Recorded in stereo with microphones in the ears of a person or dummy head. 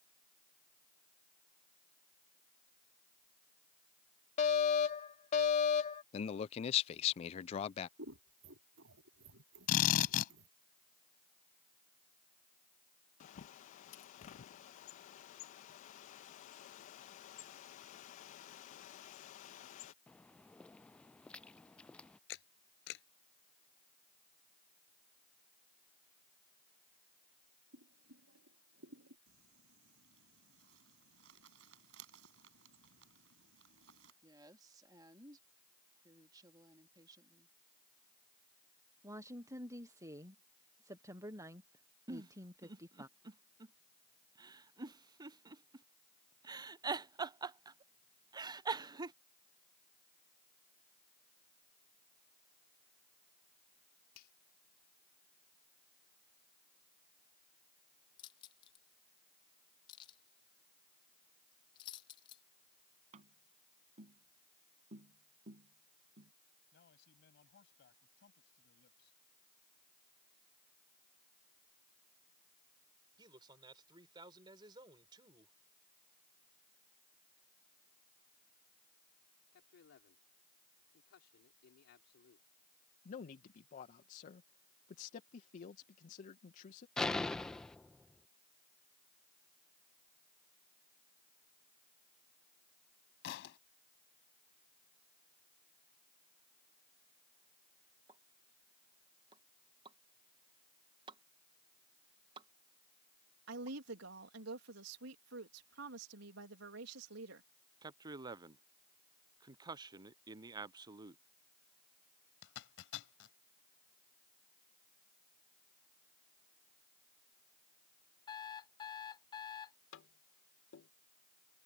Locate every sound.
4.4 s a fire alarm: 45° left (ahead or behind)
6.1 s a man speaking: 40° left (ahead or behind)
8.0 s scissors: 80° right
9.7 s a drill: 55° left (ahead or behind)
13.2 s a bird: 45° left (ahead or behind)
20.1 s footsteps: 10° left (ahead or behind)
22.3 s a camera shutter: 70° left (ahead or behind)
27.7 s boiling: 85° right
29.3 s crumpling: 85° right
34.2 s a woman speaking: 20° right (ahead or behind)
39.0 s a woman speaking: 20° right (ahead or behind)
42.1 s a giggle: 25° right (ahead or behind)
54.1 s a finger snap: 60° left (ahead or behind)
58.2 s keys jangling: 35° left (ahead or behind)
63.1 s tapping: 40° right (ahead or behind)
66.7 s a man speaking: 70° left (ahead or behind)
73.2 s a man speaking: 25° right (ahead or behind)
79.5 s a man speaking: 75° left (ahead or behind)
83.0 s a man speaking: 50° left (ahead or behind)
87.0 s an explosion: 10° left (ahead or behind)
93.2 s a thud: 70° left (ahead or behind)
98.1 s a pop: 30° right (ahead or behind)
103.5 s a woman speaking: 75° right (ahead or behind)
107.8 s a man speaking: 25° right (ahead or behind)
112.4 s a zipper: 80° left
118.3 s an alarm clock: 25° left (ahead or behind)
119.9 s tapping: 90° left